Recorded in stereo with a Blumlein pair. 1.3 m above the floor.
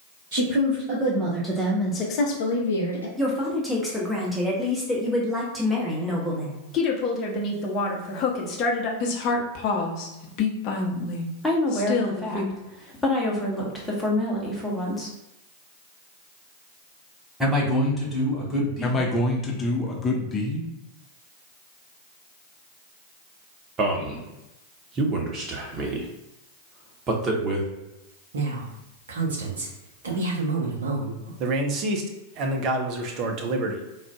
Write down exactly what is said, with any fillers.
She proved a good mother to them and successfully reared. Your father takes for granted, at least, that you would like to marry a nobleman. Peter pulled her beneath the water, for Hook had started up. His heart paused. It beat violently. I am aware Still, of the fact, we... but I overlooked the formality for once. Am I going to do a good deed? Am I going to do a good deed? Um, you understand me. But that with... Now, Constance, can we have a moment alone? The rain ceased, and the god was restored to liberty.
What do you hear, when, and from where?
0.3 s a woman speaking: 45° right, 1.2 m; by 3.1 s 75° left, 1.0 m
3.2 s a woman speaking: 5° right, 0.9 m
6.7 s a woman speaking: 30° left, 0.9 m
9.0 s a woman speaking: 40° left, 0.8 m
11.4 s a woman speaking: 5° left, 0.9 m
17.4 s a man speaking: straight ahead, 1.6 m
18.8 s a man speaking: 20° left, 0.6 m
23.8 s a man speaking: 25° right, 0.9 m
28.3 s a woman speaking: 65° right, 0.9 m
31.4 s a man speaking: 40° right, 0.6 m